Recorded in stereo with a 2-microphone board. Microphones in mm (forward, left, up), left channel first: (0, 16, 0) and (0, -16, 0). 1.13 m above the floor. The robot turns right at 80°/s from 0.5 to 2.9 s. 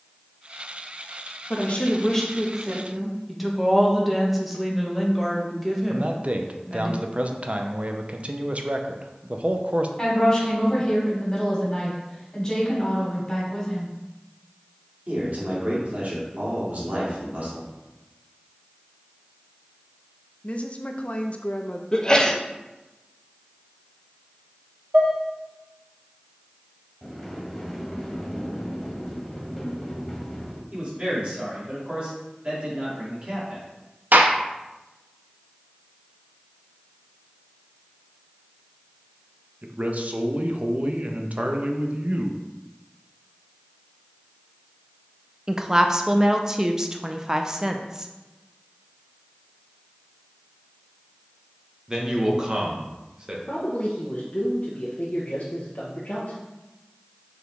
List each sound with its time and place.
1.5 s a woman speaking: 110° left, 1.3 m; by 3.2 s 140° right, 1.3 m
3.3 s a woman speaking: 5° right (ahead or behind), 1.2 m
5.9 s a man speaking: 45° right (ahead or behind), 0.6 m
10.0 s a woman speaking: 20° left (ahead or behind), 3 m
15.1 s a man speaking: 55° right (ahead or behind), 2.5 m
20.4 s a woman speaking: 45° left (ahead or behind), 0.7 m
21.9 s a sneeze: 25° left (ahead or behind), 0.9 m
24.9 s dishes clattering: 55° right (ahead or behind), 1.3 m
27.0 s a sliding door: 5° left (ahead or behind), 1.3 m
30.7 s a man speaking: 35° right (ahead or behind), 2.5 m
34.1 s a gunshot: 80° right, 0.6 m
39.6 s a man speaking: 55° right (ahead or behind), 0.8 m
45.5 s a woman speaking: 15° right (ahead or behind), 0.6 m
51.9 s a man speaking: 25° right (ahead or behind), 1.3 m
53.5 s a man speaking: 50° left (ahead or behind), 1.0 m